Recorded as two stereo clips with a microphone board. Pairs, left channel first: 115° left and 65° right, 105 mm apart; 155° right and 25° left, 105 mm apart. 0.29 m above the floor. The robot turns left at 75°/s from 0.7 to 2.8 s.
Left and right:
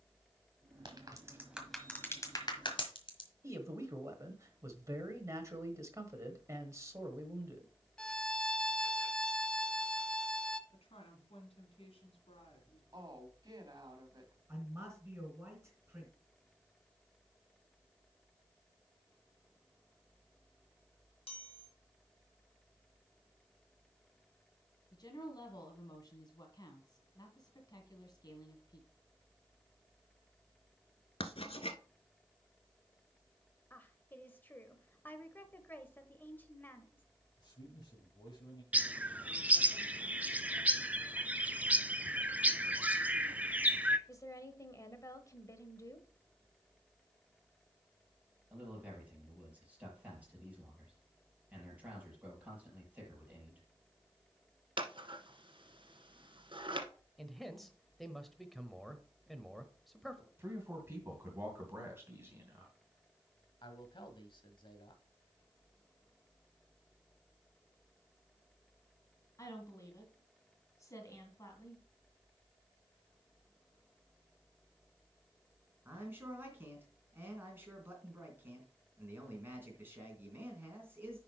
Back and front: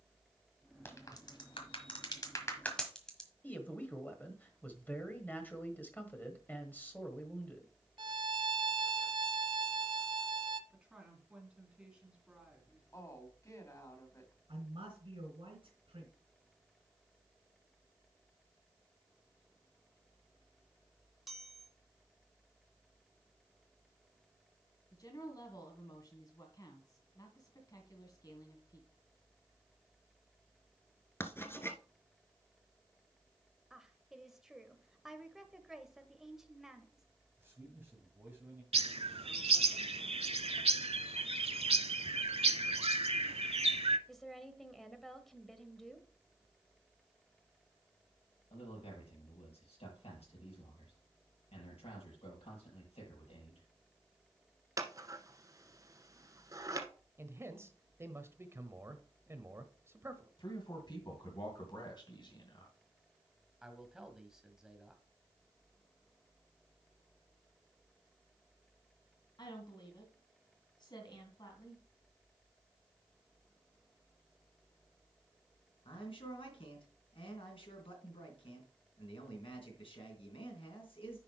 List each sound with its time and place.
0.8 s a crack: 95° right, 1.5 m; by 3.3 s 120° left, 1.5 m
3.4 s a man speaking: 95° right, 1.4 m
8.0 s a violin: 30° left, 0.6 m
10.7 s a woman speaking: 100° left, 2.5 m
12.9 s a woman speaking: 110° right, 2.5 m
14.5 s a man speaking: 5° left, 3 m
21.3 s a chime: 110° left, 2.5 m
24.9 s a woman speaking: 155° left, 1.9 m
31.2 s writing: 135° left, 0.8 m
33.7 s a woman speaking: 95° left, 0.9 m
37.4 s a man speaking: 85° left, 1.9 m
38.7 s a bird: 5° left, 0.5 m
44.1 s a woman speaking: 115° left, 1.0 m
48.5 s a man speaking: 145° right, 5.5 m
54.8 s scissors: 35° right, 0.9 m
57.2 s a man speaking: 25° left, 1.0 m
60.4 s a man speaking: 130° right, 2.5 m
63.6 s a man speaking: 105° left, 1.4 m
69.4 s a woman speaking: 165° left, 2.5 m
75.8 s a man speaking: 135° right, 3 m